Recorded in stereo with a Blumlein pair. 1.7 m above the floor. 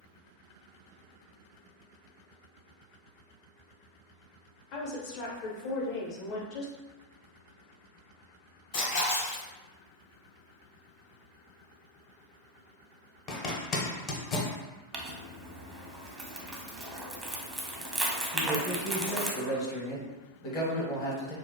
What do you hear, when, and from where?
4.7 s a woman speaking: 40° left, 0.7 m
8.7 s a splash: 60° left, 1.3 m
13.3 s a zipper: 35° left, 0.7 m
14.9 s crumpling: 15° right, 0.5 m
18.3 s a man speaking: 40° left, 0.9 m